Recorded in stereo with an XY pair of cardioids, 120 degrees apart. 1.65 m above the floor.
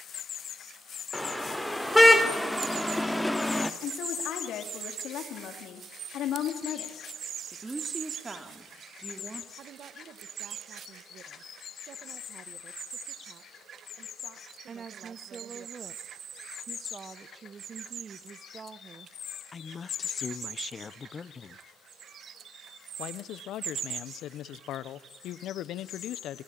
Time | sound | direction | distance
1.1 | a car horn | 5° left | 3 m
3.8 | a woman speaking | 65° left | 3.5 m
7.5 | a woman speaking | 15° right | 3.5 m
9.6 | a woman speaking | 55° right | 2.0 m
14.7 | a woman speaking | 30° right | 1.1 m
19.5 | a woman speaking | 30° left | 0.9 m
23.0 | a man speaking | 65° left | 1.3 m